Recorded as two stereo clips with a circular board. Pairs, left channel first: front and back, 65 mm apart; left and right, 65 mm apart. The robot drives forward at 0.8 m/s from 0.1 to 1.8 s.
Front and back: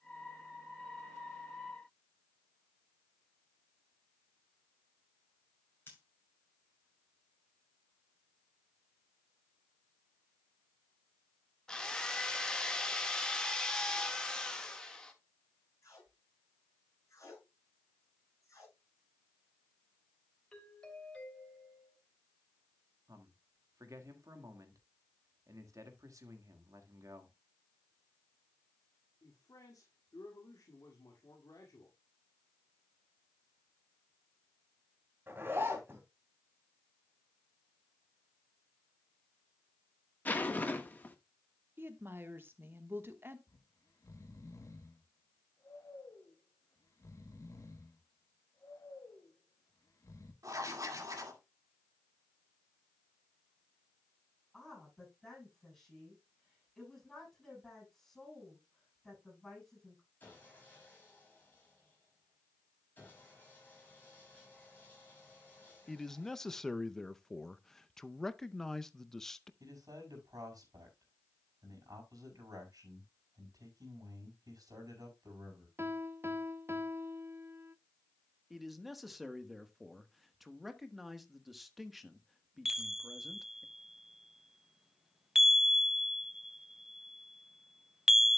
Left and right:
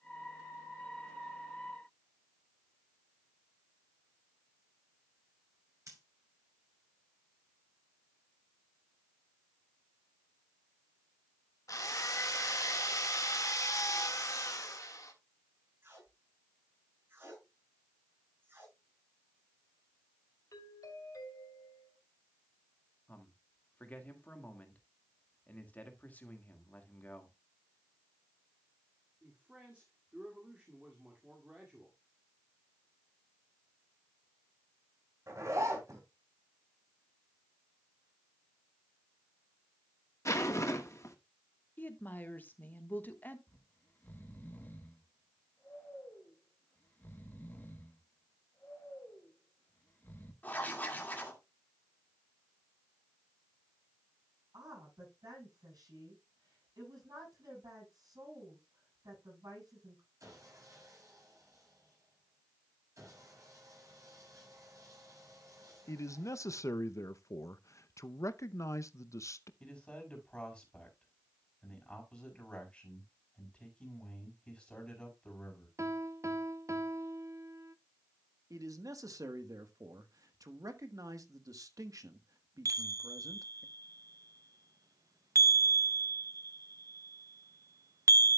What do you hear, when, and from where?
5.9 s scissors: 55° right, 6.5 m
11.7 s a drill: 75° left, 1.5 m
15.8 s tape being pulled: 35° right, 7.5 m
20.5 s a doorbell: 75° left, 2.5 m
23.1 s a man speaking: 155° left, 1.6 m
29.2 s a man speaking: 20° right, 2.0 m
35.3 s a zipper: 125° right, 2.5 m
40.2 s a zipper: 60° left, 1.2 m
41.8 s a woman speaking: 140° left, 1.1 m
43.5 s snoring: 35° left, 1.5 m
50.4 s writing: 150° left, 2.0 m
54.5 s a woman speaking: 90° right, 7.5 m
60.2 s sawing: 65° right, 5 m
65.9 s a man speaking: 80° left, 0.5 m
69.6 s a man speaking: 165° left, 5 m
75.8 s a piano: 130° right, 0.6 m
78.5 s a man speaking: 90° right, 1.1 m
82.7 s a chime: 100° right, 0.5 m